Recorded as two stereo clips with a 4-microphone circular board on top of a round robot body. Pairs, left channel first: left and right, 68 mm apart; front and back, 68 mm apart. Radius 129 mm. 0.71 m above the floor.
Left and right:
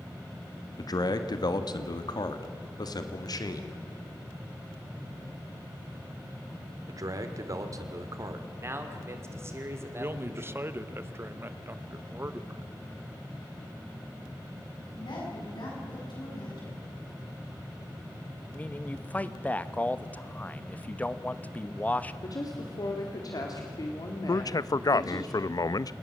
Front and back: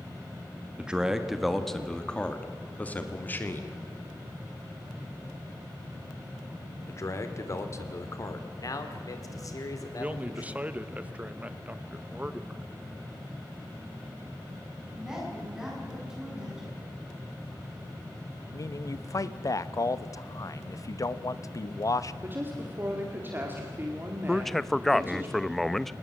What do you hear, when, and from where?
0.8 s a man speaking: 105° left, 1.5 m; by 3.8 s 60° left, 2.5 m
6.9 s a man speaking: 50° right, 2.5 m
8.6 s a man speaking: 35° right, 3 m
9.9 s a man speaking: 125° right, 1.3 m
14.9 s a woman speaking: 100° left, 9 m
18.5 s a man speaking: 25° left, 1.1 m
22.2 s a woman speaking: 120° left, 2.5 m
24.3 s a man speaking: 85° left, 0.7 m